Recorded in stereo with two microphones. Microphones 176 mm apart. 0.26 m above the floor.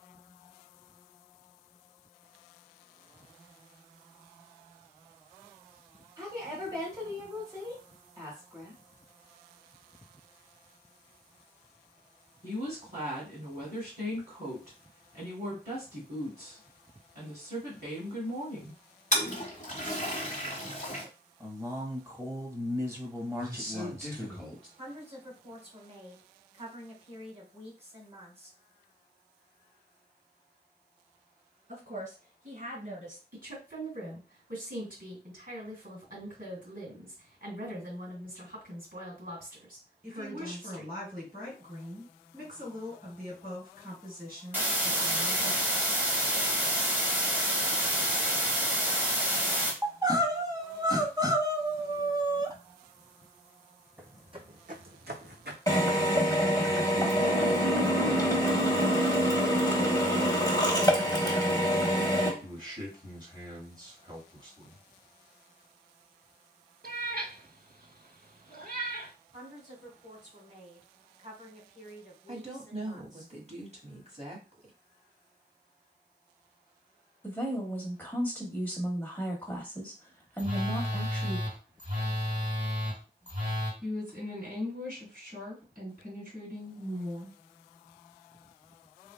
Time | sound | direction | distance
6.2 | a woman speaking | 20° right (ahead or behind) | 1.2 m
12.4 | a woman speaking | 50° right (ahead or behind) | 1.8 m
19.1 | a toilet flushing | 45° left (ahead or behind) | 0.8 m
21.4 | a man speaking | 20° right (ahead or behind) | 1.1 m
23.4 | a man speaking | 5° left (ahead or behind) | 1.6 m
24.8 | a woman speaking | 40° right (ahead or behind) | 1.9 m
31.7 | a woman speaking | 45° right (ahead or behind) | 2 m
33.3 | a woman speaking | 55° right (ahead or behind) | 2.5 m
40.0 | a woman speaking | 55° right (ahead or behind) | 2.5 m
44.5 | a hiss | 10° right (ahead or behind) | 0.9 m
49.8 | crying | 25° right (ahead or behind) | 0.7 m
54.0 | footsteps | 10° right (ahead or behind) | 0.7 m
55.7 | a drill | 20° left (ahead or behind) | 0.9 m
62.4 | a man speaking | 25° right (ahead or behind) | 1.5 m
66.8 | a cat meowing | 55° right (ahead or behind) | 0.5 m
69.3 | a woman speaking | 50° right (ahead or behind) | 2 m
72.3 | a woman speaking | 40° right (ahead or behind) | 1.2 m
77.2 | a woman speaking | 10° left (ahead or behind) | 1.1 m
80.4 | a phone buzzing | 50° right (ahead or behind) | 2 m
83.8 | a woman speaking | 55° right (ahead or behind) | 2.5 m